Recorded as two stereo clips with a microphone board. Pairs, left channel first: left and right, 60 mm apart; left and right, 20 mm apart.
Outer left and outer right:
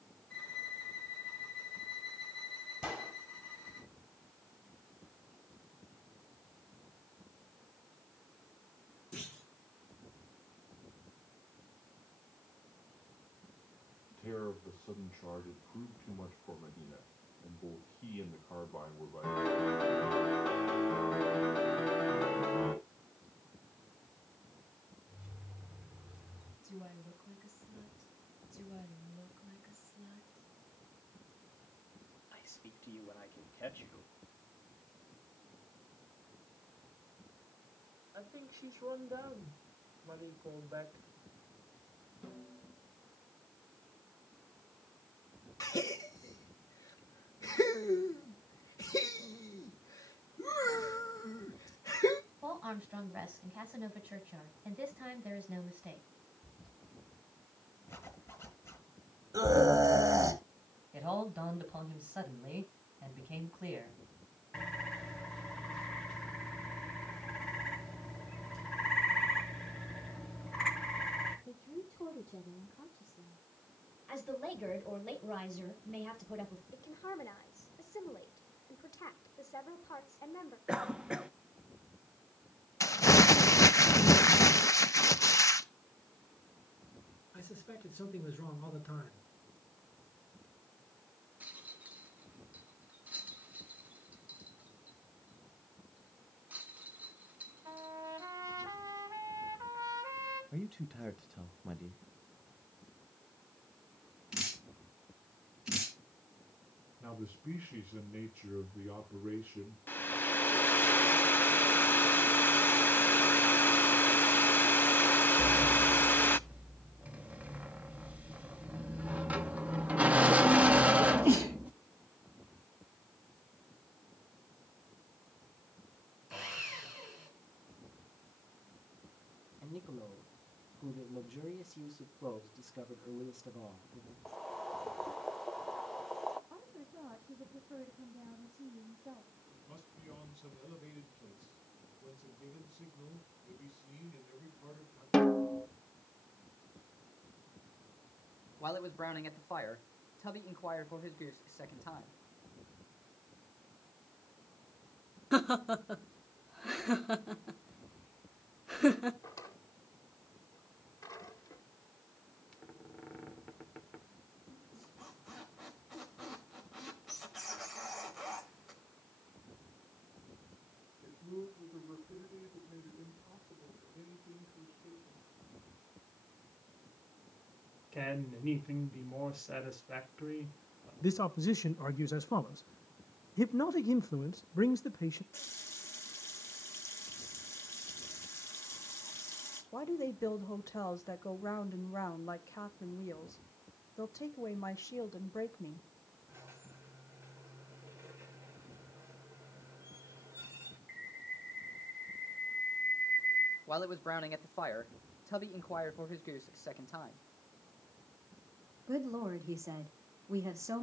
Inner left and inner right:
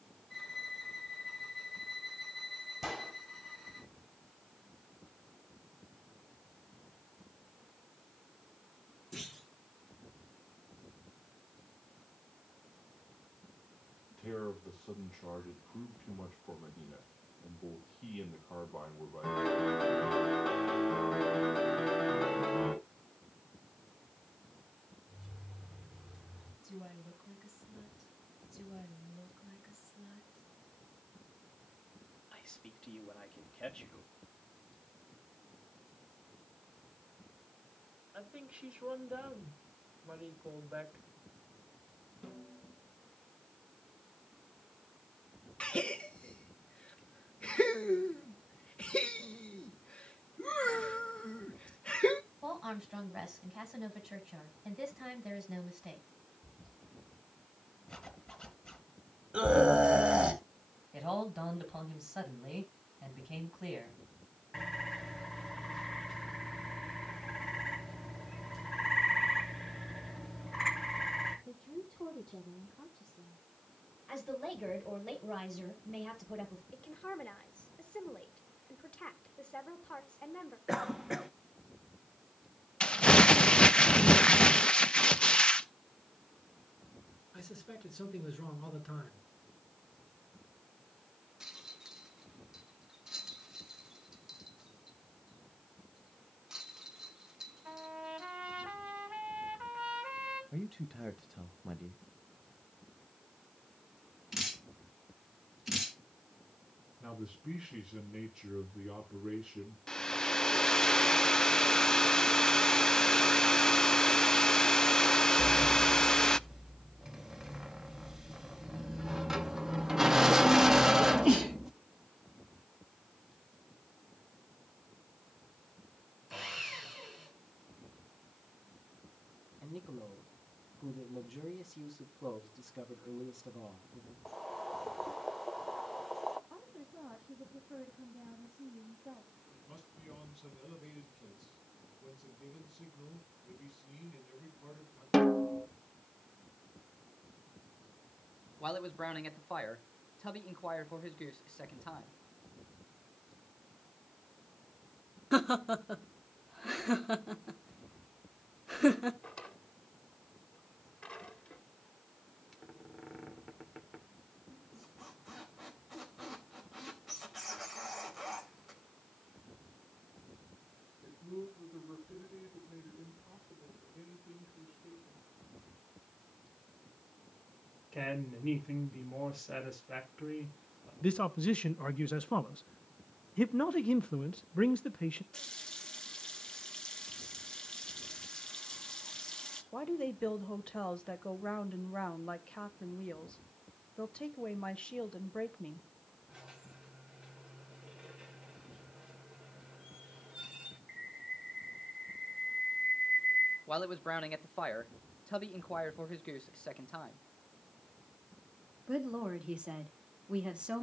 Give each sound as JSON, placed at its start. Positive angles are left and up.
{"t": 0.3, "sound": "a violin", "side_deg": 10, "distance_m": 8.0}
{"t": 2.8, "sound": "a gunshot", "side_deg": -15, "distance_m": 6.5}
{"t": 9.1, "sound": "a clunk", "side_deg": 10, "distance_m": 9.5}
{"t": 14.1, "sound": "a man speaking", "side_deg": 25, "distance_m": 3.5}
{"t": 19.2, "sound": "a piano", "side_deg": 5, "distance_m": 7.5}
{"t": 25.1, "sound": "keys jangling", "side_deg": -20, "distance_m": 3.0}
{"t": 26.6, "sound": "a woman speaking", "side_deg": -5, "distance_m": 6.0}
{"t": 32.3, "sound": "a man speaking", "side_deg": 45, "distance_m": 2.5}
{"t": 38.1, "sound": "a woman speaking", "side_deg": -85, "distance_m": 2.5}
{"t": 42.2, "sound": "a snare drum", "side_deg": 5, "distance_m": 9.5}
{"t": 45.6, "sound": "a gasp", "side_deg": 80, "distance_m": 1.5}
{"t": 52.4, "sound": "a woman speaking", "side_deg": -25, "distance_m": 5.5}
{"t": 56.4, "sound": "a toilet flushing", "side_deg": 5, "distance_m": 3.5}
{"t": 57.9, "sound": "a zipper", "side_deg": 45, "distance_m": 3.5}
{"t": 59.3, "sound": "a scream", "side_deg": -70, "distance_m": 3.5}
{"t": 60.9, "sound": "a man speaking", "side_deg": -25, "distance_m": 5.5}
{"t": 64.5, "sound": "a bird", "side_deg": 10, "distance_m": 4.0}
{"t": 71.5, "sound": "a woman speaking", "side_deg": 20, "distance_m": 3.5}
{"t": 74.1, "sound": "a woman speaking", "side_deg": 5, "distance_m": 7.5}
{"t": 76.7, "sound": "a woman speaking", "side_deg": 85, "distance_m": 2.0}
{"t": 80.7, "sound": "a cough", "side_deg": -15, "distance_m": 0.8}
{"t": 82.8, "sound": "crumpling", "side_deg": 65, "distance_m": 0.7}
{"t": 87.3, "sound": "a man speaking", "side_deg": 30, "distance_m": 6.0}
{"t": 91.4, "sound": "a rattle", "side_deg": -30, "distance_m": 1.4}
{"t": 97.7, "sound": "a trumpet", "side_deg": -75, "distance_m": 3.0}
{"t": 100.5, "sound": "a man speaking", "side_deg": 0, "distance_m": 0.7}
{"t": 104.3, "sound": "dripping", "side_deg": -10, "distance_m": 6.0}
{"t": 107.0, "sound": "a man speaking", "side_deg": -15, "distance_m": 4.5}
{"t": 109.9, "sound": "a hair dryer", "side_deg": 35, "distance_m": 0.5}
{"t": 115.4, "sound": "a sliding door", "side_deg": -25, "distance_m": 0.8}
{"t": 121.0, "sound": "a sneeze", "side_deg": -35, "distance_m": 3.5}
{"t": 126.3, "sound": "sawing", "side_deg": -10, "distance_m": 10.0}
{"t": 129.6, "sound": "a man speaking", "side_deg": -5, "distance_m": 3.0}
{"t": 134.2, "sound": "boiling", "side_deg": 5, "distance_m": 1.2}
{"t": 136.5, "sound": "a woman speaking", "side_deg": -20, "distance_m": 3.0}
{"t": 139.5, "sound": "a man speaking", "side_deg": 5, "distance_m": 9.5}
{"t": 145.1, "sound": "a snare drum", "side_deg": 10, "distance_m": 1.4}
{"t": 148.6, "sound": "a man speaking", "side_deg": 55, "distance_m": 1.5}
{"t": 155.3, "sound": "laughter", "side_deg": -5, "distance_m": 1.0}
{"t": 159.2, "sound": "a drawer", "side_deg": 75, "distance_m": 2.0}
{"t": 162.5, "sound": "a squeak", "side_deg": 15, "distance_m": 2.5}
{"t": 164.5, "sound": "a squeak", "side_deg": -5, "distance_m": 3.5}
{"t": 171.0, "sound": "a man speaking", "side_deg": -35, "distance_m": 4.0}
{"t": 177.9, "sound": "a woman speaking", "side_deg": -5, "distance_m": 3.5}
{"t": 181.0, "sound": "a man speaking", "side_deg": 75, "distance_m": 0.6}
{"t": 185.3, "sound": "a running tap", "side_deg": 45, "distance_m": 1.7}
{"t": 189.7, "sound": "a woman speaking", "side_deg": 65, "distance_m": 1.5}
{"t": 196.3, "sound": "a squeak", "side_deg": -45, "distance_m": 3.0}
{"t": 200.9, "sound": "a bird", "side_deg": -10, "distance_m": 1.7}
{"t": 203.7, "sound": "a man speaking", "side_deg": 60, "distance_m": 1.1}
{"t": 208.9, "sound": "a woman speaking", "side_deg": -65, "distance_m": 2.0}